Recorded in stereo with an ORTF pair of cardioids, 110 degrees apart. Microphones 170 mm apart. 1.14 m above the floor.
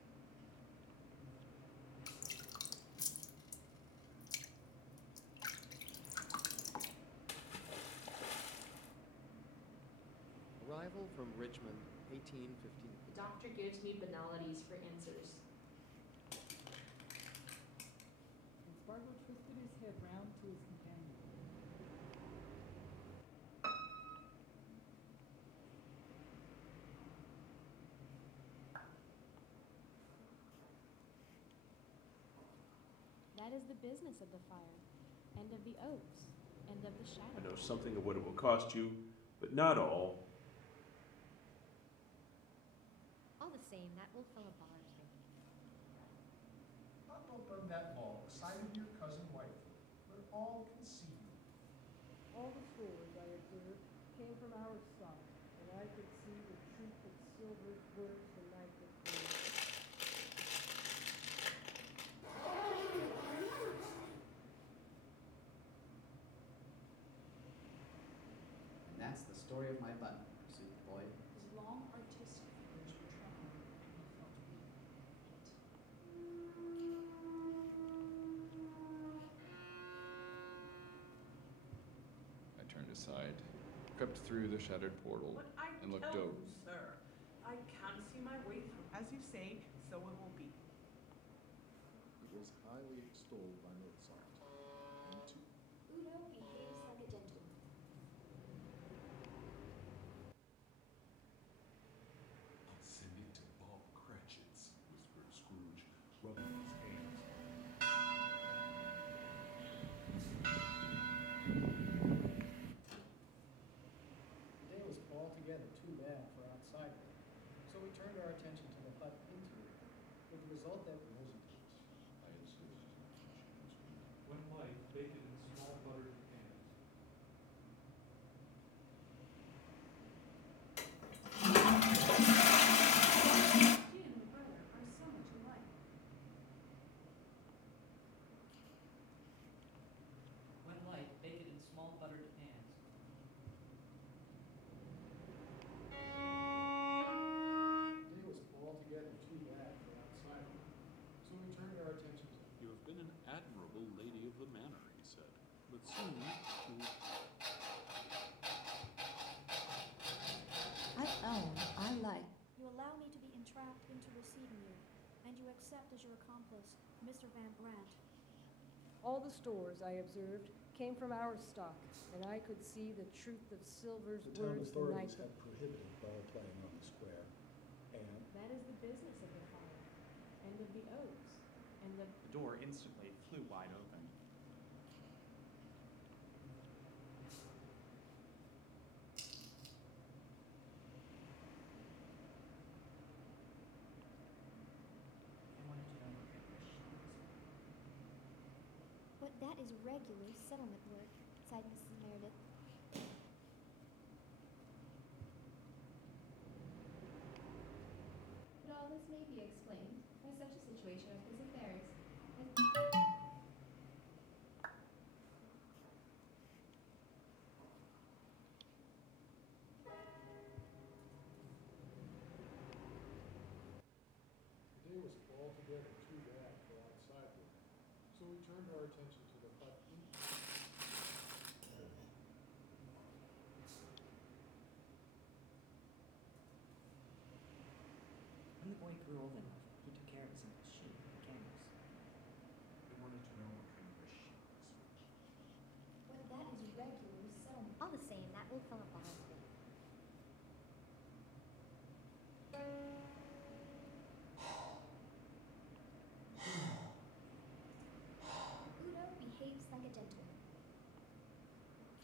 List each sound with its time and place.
2.1 s dripping: 25° left, 0.6 m
7.3 s a splash: 40° left, 1.2 m
10.6 s a man speaking: straight ahead, 0.5 m
13.1 s a woman speaking: 15° left, 4 m
16.3 s crushing: 45° left, 2.0 m
18.7 s a man speaking: 40° left, 0.8 m
23.6 s a piano: 20° right, 1.3 m
28.8 s a clap: 55° right, 1.6 m
33.3 s a woman speaking: 30° left, 0.6 m
37.4 s a man speaking: 20° left, 1.3 m
43.4 s a woman speaking: 50° right, 0.7 m
47.1 s a man speaking: 5° right, 6 m
52.3 s a woman speaking: 10° left, 1.0 m
59.0 s chewing: 45° left, 1.1 m
62.2 s a zipper: 15° left, 3.5 m
68.9 s a man speaking: 25° left, 2 m
71.3 s a woman speaking: 25° right, 3 m
76.0 s a clunk: 60° right, 3.5 m
79.4 s a violin: 20° right, 3.5 m
82.6 s a man speaking: 70° right, 0.7 m
85.3 s a woman speaking: 5° right, 4 m
88.9 s a woman speaking: 5° right, 1.6 m
92.2 s a man speaking: 30° right, 1.3 m
94.4 s a buzzer: 5° right, 5.5 m
95.9 s a woman speaking: 35° right, 3.5 m
102.7 s a man speaking: 35° left, 1.4 m
106.4 s a bell: 60° right, 0.8 m
112.8 s a microwave: 50° left, 1.7 m
114.6 s a man speaking: 35° left, 1.9 m
121.1 s a man speaking: 35° left, 1.9 m
124.3 s a man speaking: 50° right, 1.9 m
130.8 s a toilet flushing: 45° left, 0.8 m
133.9 s a woman speaking: 60° right, 2.5 m
140.6 s a man speaking: 45° right, 3.5 m
145.9 s a violin: 20° right, 4.5 m
148.0 s a man speaking: 30° right, 3.5 m
152.6 s a man speaking: 30° left, 0.8 m
155.9 s an alarm clock: 5° right, 4.5 m
161.0 s a woman speaking: 20° left, 1.0 m
162.6 s a woman speaking: 40° right, 0.9 m
169.0 s a woman speaking: straight ahead, 0.8 m
174.2 s a man speaking: 45° left, 1.4 m
178.3 s a woman speaking: 55° left, 1.1 m
182.2 s a man speaking: 70° right, 1.0 m
189.2 s a crack: 60° right, 2.5 m
195.6 s a man speaking: 5° right, 5.5 m
199.2 s a woman speaking: 45° left, 0.6 m
202.9 s an explosion: 40° right, 1.0 m
208.6 s a woman speaking: 10° right, 3 m
212.6 s an alarm: 25° right, 1.2 m
214.6 s a clap: 60° right, 0.8 m
219.8 s a piano: 15° left, 4.5 m
224.8 s a man speaking: 45° left, 4 m
230.1 s crumpling: 10° right, 0.9 m
231.6 s a clunk: 45° right, 2.0 m
238.6 s a man speaking: 30° right, 1.6 m
242.9 s a man speaking: straight ahead, 5 m
246.1 s a woman speaking: 5° left, 5 m
247.8 s a woman speaking: 15° left, 1.4 m
252.5 s a guitar: 5° right, 5.5 m
254.4 s breathing: 40° right, 2.5 m
258.8 s a woman speaking: 65° right, 1.3 m